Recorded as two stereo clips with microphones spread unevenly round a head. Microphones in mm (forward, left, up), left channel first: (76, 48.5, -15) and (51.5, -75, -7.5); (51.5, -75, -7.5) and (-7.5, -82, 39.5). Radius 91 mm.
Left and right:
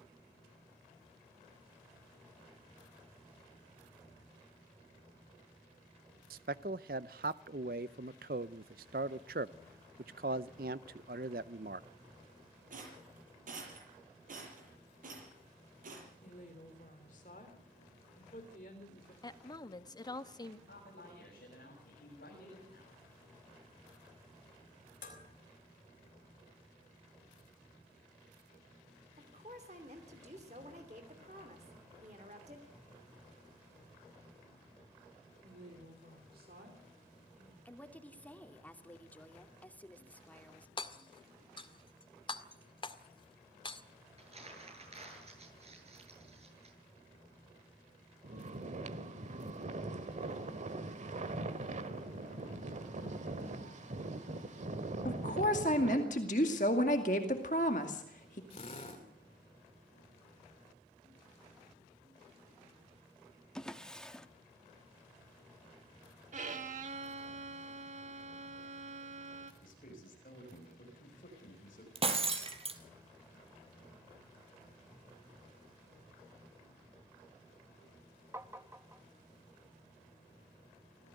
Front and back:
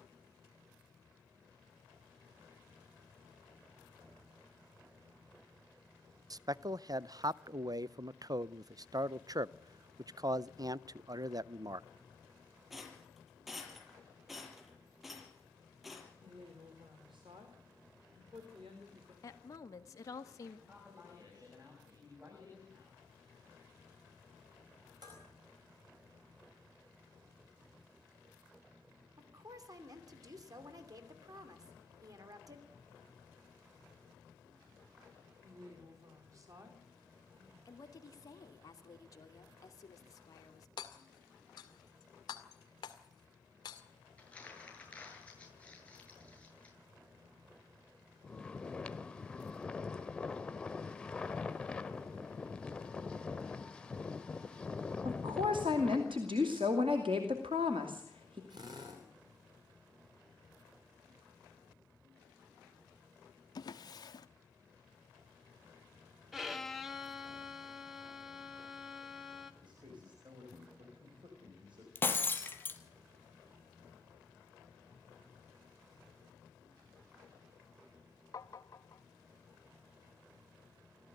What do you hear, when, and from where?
6.3 s a man speaking: 135° right, 0.5 m
12.7 s a rattle: 95° right, 6.5 m
16.2 s a woman speaking: 130° left, 4 m
19.2 s a woman speaking: 20° left, 1.8 m
20.7 s a man speaking: 110° left, 8 m
25.0 s dishes clattering: 125° left, 4 m
29.2 s a woman speaking: 160° right, 2.5 m
35.4 s a woman speaking: 140° right, 4 m
37.6 s a woman speaking: straight ahead, 2.5 m
40.8 s hammering: 25° left, 1.9 m
44.2 s crumpling: 65° right, 9 m
48.2 s snoring: 90° right, 1.6 m
55.0 s a woman speaking: 130° left, 2 m
58.5 s a drill: 140° left, 2.5 m
63.5 s a drawer: 5° right, 1.4 m
66.3 s a violin: 80° right, 1.8 m
69.6 s a man speaking: 130° left, 5.5 m
72.0 s breaking glass: 65° right, 3.5 m
78.3 s tapping: 35° right, 1.0 m